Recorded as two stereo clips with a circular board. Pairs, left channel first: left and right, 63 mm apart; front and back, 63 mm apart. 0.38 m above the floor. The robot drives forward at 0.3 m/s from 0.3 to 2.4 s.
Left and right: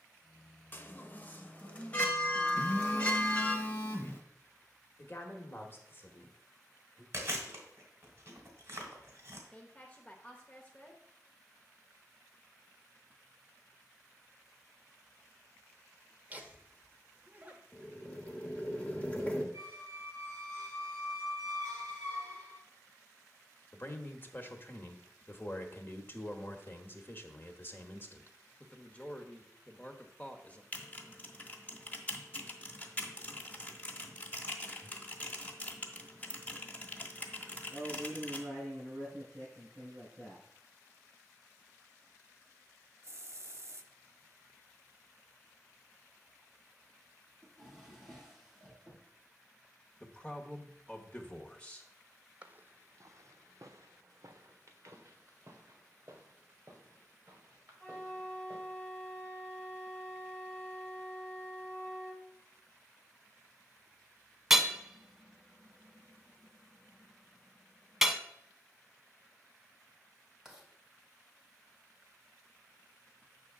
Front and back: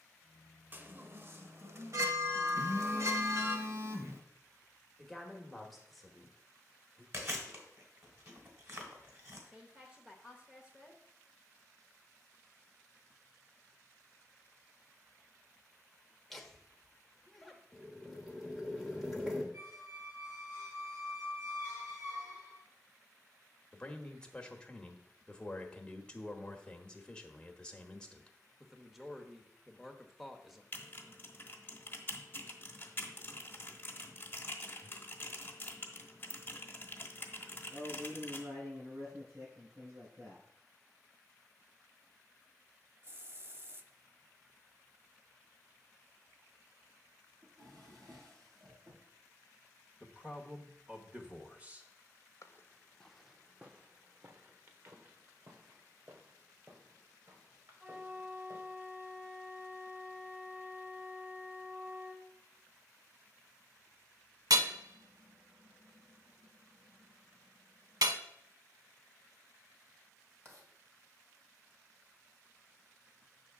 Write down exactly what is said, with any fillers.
The gammon loves the city. Manufactured by Oscar S. Road. The brain needs special training before it can do two or more things efficiently at the same instant. With the majority, the bark of thought is a... Oh, reading and writing and arithmetic and things like that. The problem of divorce.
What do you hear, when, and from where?
0.7 s a chime: 130° left, 0.7 m; by 3.6 s 155° left, 1.0 m
2.6 s a phone buzzing: 145° left, 1.2 m
5.0 s a woman speaking: 85° left, 1.2 m
7.1 s chewing: 135° right, 2 m
9.5 s a woman speaking: 125° left, 0.9 m
16.3 s laughter: 80° right, 0.9 m
17.7 s boiling: 105° left, 1.3 m
19.5 s a squeak: 130° right, 3.5 m
23.7 s a man speaking: 65° left, 1.0 m
28.6 s a man speaking: 90° left, 0.8 m
30.7 s typing on a keyboard: 35° left, 1.1 m
37.7 s a man speaking: 140° right, 5.5 m
43.0 s a hiss: 130° right, 0.5 m
47.4 s a drawer: 170° right, 3 m
50.0 s a man speaking: 145° left, 1.1 m
52.4 s footsteps: 30° right, 0.6 m; by 58.6 s 145° right, 4 m
57.8 s a flute: 155° left, 2 m
64.5 s hammering: 175° right, 0.6 m
70.5 s writing: 170° right, 1.7 m